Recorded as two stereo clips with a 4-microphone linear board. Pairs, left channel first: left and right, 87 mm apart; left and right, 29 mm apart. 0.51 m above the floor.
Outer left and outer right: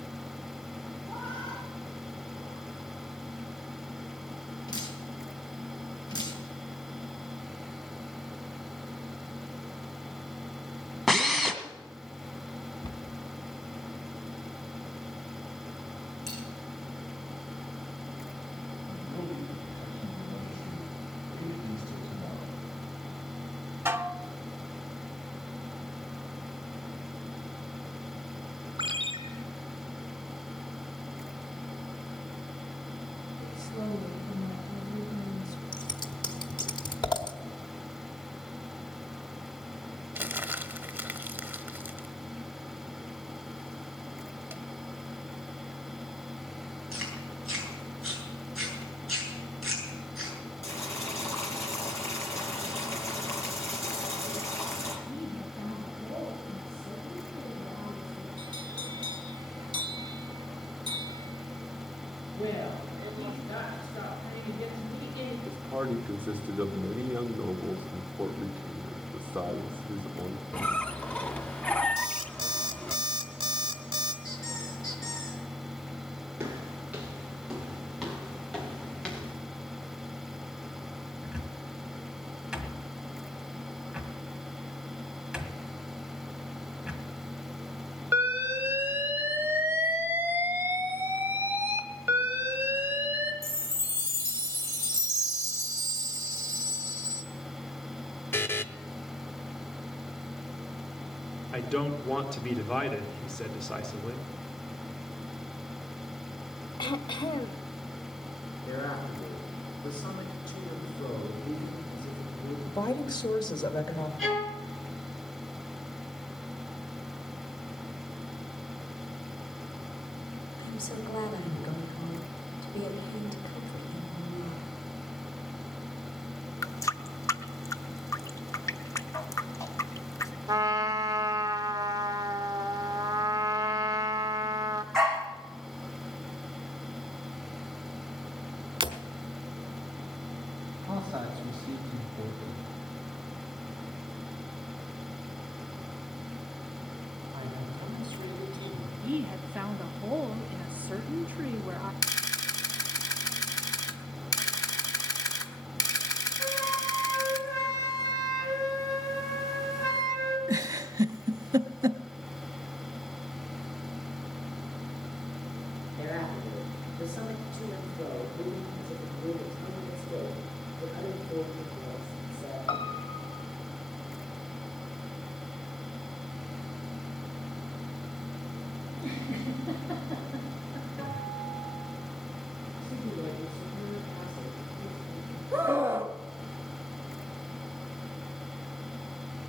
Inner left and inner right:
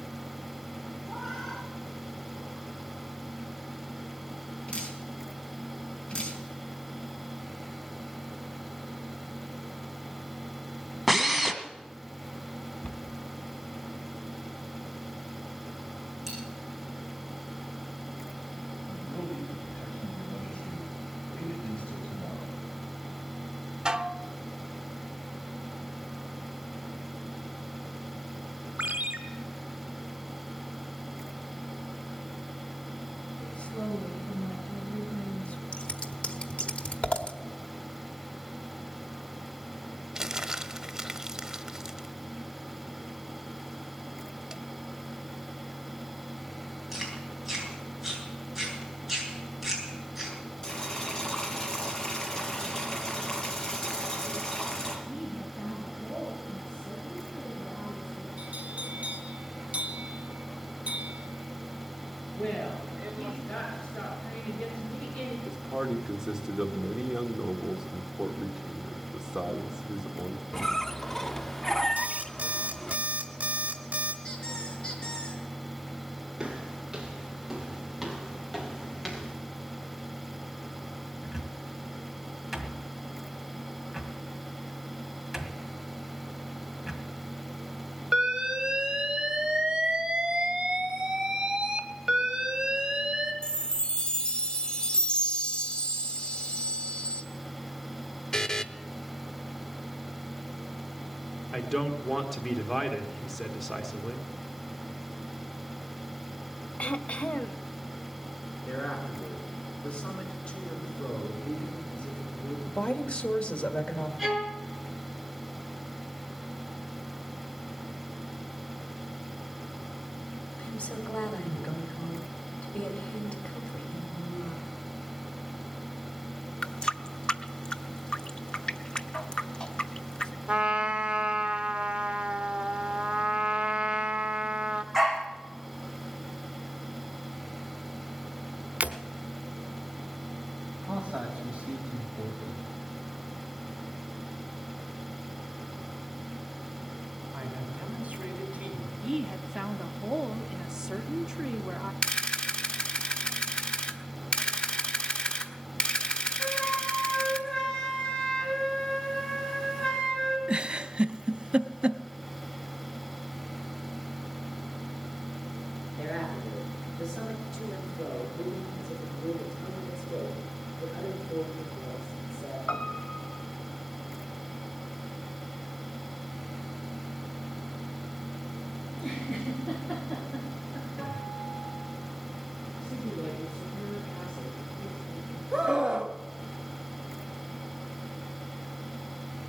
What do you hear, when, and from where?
1.1 s a cat meowing: 15° left (ahead or behind), 3.5 m; by 2.7 s 10° left (ahead or behind), 5 m
4.7 s dripping: 50° left (ahead or behind), 4 m
11.1 s a drill: centre (ahead or behind), 1.7 m
12.8 s a cupboard door: 55° left (ahead or behind), 0.8 m
16.3 s a dropped coin: centre (ahead or behind), 8 m
18.9 s a man speaking: 45° left (ahead or behind), 2.5 m
23.9 s dishes clattering: 30° right (ahead or behind), 0.7 m
28.8 s a ringtone: 80° right, 3.5 m
33.4 s a woman speaking: 55° left (ahead or behind), 2.5 m
35.7 s scissors: 55° left (ahead or behind), 1.1 m
40.1 s crumpling: 25° right (ahead or behind), 0.6 m
46.9 s chewing: centre (ahead or behind), 8.5 m
50.6 s boiling: 35° left (ahead or behind), 4 m
55.1 s a woman speaking: 45° left (ahead or behind), 8.5 m
58.4 s a bell: 60° right (ahead or behind), 0.9 m
62.3 s a woman speaking: 50° left (ahead or behind), 7 m
65.5 s a man speaking: 20° right (ahead or behind), 1.3 m
70.5 s a squeak: 15° left (ahead or behind), 0.7 m
72.0 s an alarm clock: 80° right, 1.9 m
74.2 s a squeak: 40° left (ahead or behind), 5.5 m
76.4 s footsteps: 25° right (ahead or behind), 4 m; by 79.3 s 15° left (ahead or behind), 4.5 m
81.2 s a cupboard door: 10° right (ahead or behind), 1.7 m
88.1 s an alarm: 25° right (ahead or behind), 1.9 m
93.4 s a chime: 40° left (ahead or behind), 1.5 m
98.3 s a buzzer: 25° left (ahead or behind), 0.6 m
101.5 s a man speaking: 5° left (ahead or behind), 1.2 m
106.8 s throat clearing: 60° left (ahead or behind), 0.5 m
108.7 s a man speaking: 55° left (ahead or behind), 6.5 m
112.7 s a woman speaking: 55° left (ahead or behind), 1.6 m
114.2 s a violin: centre (ahead or behind), 5.5 m
120.6 s a woman speaking: 70° left (ahead or behind), 2.5 m
126.6 s a running tap: 35° left (ahead or behind), 0.5 m
130.5 s a trumpet: 45° right (ahead or behind), 0.7 m
134.9 s a dog barking: centre (ahead or behind), 8 m
138.8 s breaking glass: 85° right, 1.3 m
140.8 s a man speaking: 30° right (ahead or behind), 2.5 m
147.3 s a man speaking: 65° right (ahead or behind), 3 m
149.0 s a woman speaking: 20° right (ahead or behind), 0.8 m
152.0 s a camera shutter: 45° left (ahead or behind), 1.2 m
156.4 s a flute: 35° left (ahead or behind), 3.5 m
160.5 s a giggle: 45° right (ahead or behind), 0.5 m
166.0 s a man speaking: 15° left (ahead or behind), 9.5 m
172.7 s a piano: 70° left (ahead or behind), 1.3 m
178.9 s a giggle: 15° left (ahead or behind), 8.5 m
181.0 s a guitar: 10° left (ahead or behind), 9 m
182.7 s a woman speaking: 20° left (ahead or behind), 9.5 m
185.5 s a scream: 30° right (ahead or behind), 0.7 m